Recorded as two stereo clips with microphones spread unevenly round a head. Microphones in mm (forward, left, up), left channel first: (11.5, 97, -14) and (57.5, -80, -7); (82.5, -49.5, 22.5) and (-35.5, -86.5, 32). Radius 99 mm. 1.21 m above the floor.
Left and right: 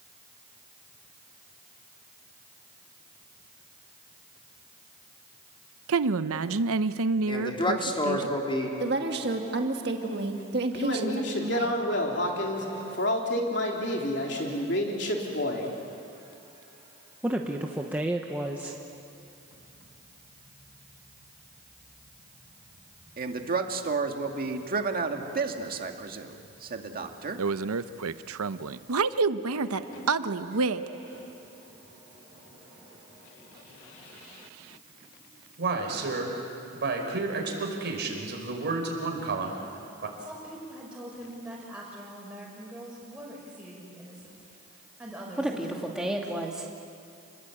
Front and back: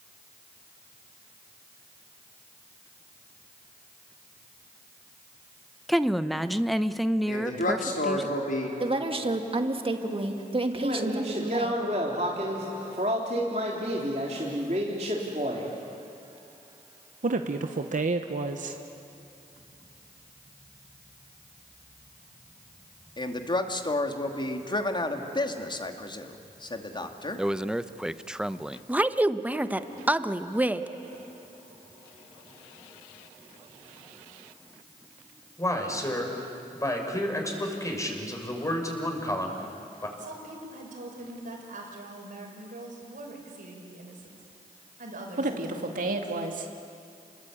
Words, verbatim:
Can you imagine anything nearer the drugstores will be... The letter showed unmistakably their impatience. You, you should get on well, Hawkins. For I'll take my baby, I should be rated ship's boy. What a beautiful day it was. And the drugstores will be driven out of business, I presume, said the doctor. There was an earthquake trembling. Why do you wear that ugly wig? Why, sir, by clear explications of the words in one column, but... Some people had told him that after all American girls were exceedingly innocent, and others... What a beautiful day it was.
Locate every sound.
5.9 s a woman speaking: 70° right, 0.8 m
7.3 s a man speaking: 40° left, 3.5 m
8.8 s a woman speaking: 120° right, 2.5 m
10.7 s a man speaking: 145° left, 3.5 m
17.2 s a woman speaking: 160° right, 1.1 m
23.2 s a man speaking: 35° right, 2 m
27.4 s a man speaking: 80° right, 0.8 m
28.9 s a woman speaking: 85° right, 1.1 m
35.6 s a man speaking: 45° right, 5.5 m
40.2 s a woman speaking: 160° right, 6.5 m
45.4 s a woman speaking: 160° right, 2.5 m